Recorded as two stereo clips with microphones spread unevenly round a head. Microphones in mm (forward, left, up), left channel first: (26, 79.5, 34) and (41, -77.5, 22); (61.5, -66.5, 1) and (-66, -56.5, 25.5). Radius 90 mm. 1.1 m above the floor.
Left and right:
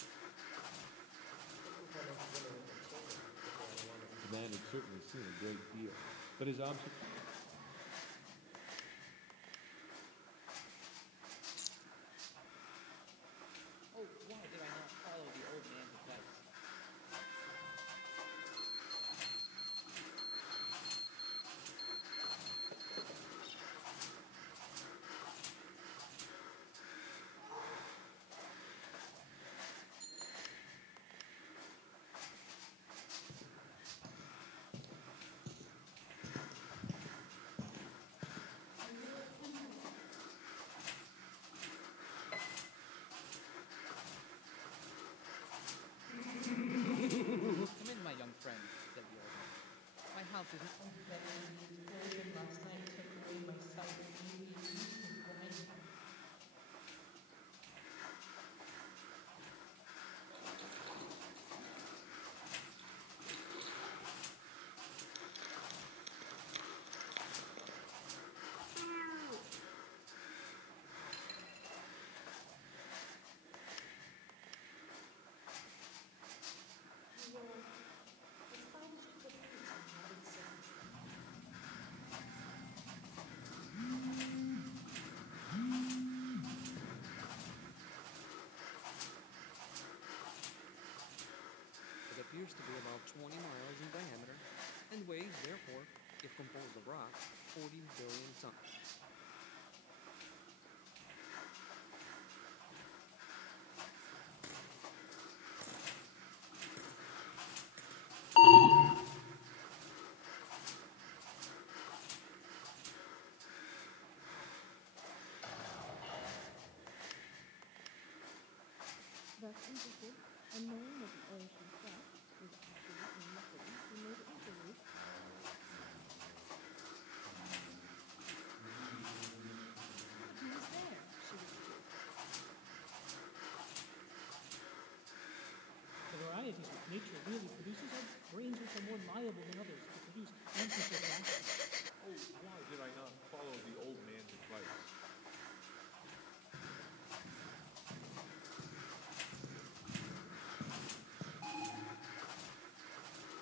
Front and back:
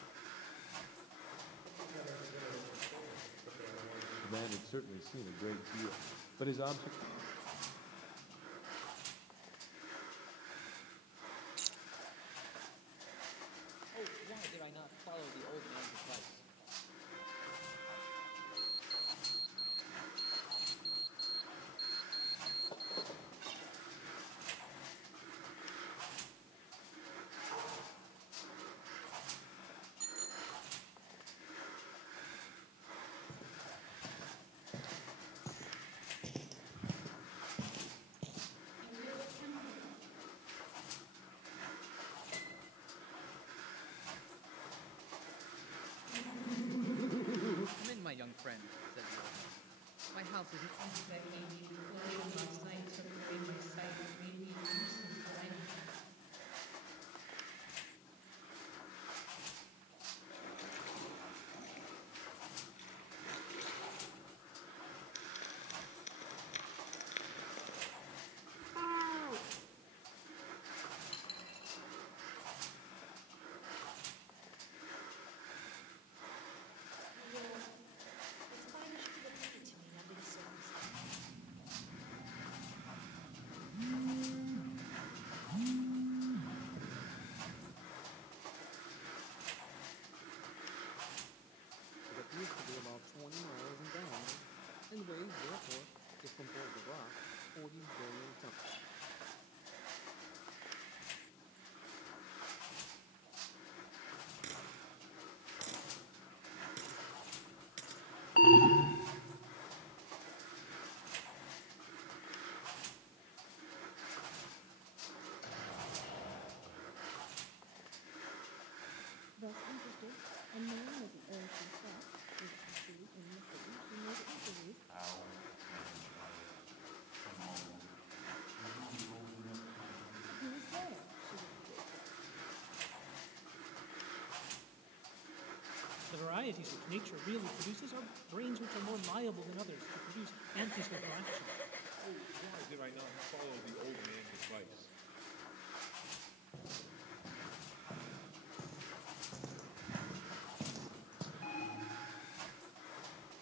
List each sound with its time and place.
1.6 s a man speaking: 175° right, 3.5 m
4.2 s a man speaking: 45° right, 0.8 m
7.0 s a cough: 30° right, 7.5 m
11.6 s keys jangling: 170° left, 0.7 m
13.9 s a man speaking: 45° right, 1.8 m
17.1 s a trumpet: 120° left, 6.5 m
18.6 s an alarm clock: 60° right, 1.4 m
23.4 s a guitar: 160° left, 4 m
27.4 s a shout: 155° right, 8.5 m
30.0 s a bicycle bell: 150° right, 2 m
33.3 s footsteps: 55° right, 3.5 m; by 38.5 s straight behind, 2 m
38.8 s a woman speaking: 155° left, 7.5 m
42.3 s a piano: 15° left, 1.6 m
46.1 s laughter: 50° left, 0.5 m
47.8 s a man speaking: 150° left, 0.6 m
50.8 s a woman speaking: 160° left, 6 m
54.6 s a bicycle bell: 165° left, 10 m
60.3 s a splash: 30° right, 7.5 m
65.2 s frying: 35° right, 4 m
68.6 s a cat meowing: 125° right, 1.2 m
71.1 s dishes clattering: 50° right, 7.5 m
77.1 s a woman speaking: 155° right, 4 m
80.8 s a phone buzzing: 140° left, 2.5 m
86.8 s a thud: 170° left, 8.5 m
92.1 s a man speaking: 60° left, 0.7 m
98.6 s a guitar: 45° right, 5 m
104.4 s a dropped coin: 165° right, 5 m
108.4 s an alarm: 45° left, 0.7 m
115.2 s an explosion: 15° left, 7.5 m
119.4 s a woman speaking: 170° right, 0.8 m
124.9 s a man speaking: 100° right, 7 m
130.3 s a woman speaking: 105° left, 1.3 m
136.1 s a man speaking: 145° right, 1.1 m
140.5 s breathing: 65° left, 0.5 m
142.0 s a man speaking: 170° right, 1.9 m
146.5 s footsteps: 80° right, 8.5 m; by 151.3 s 145° right, 3 m
151.4 s an alarm: 15° right, 2.5 m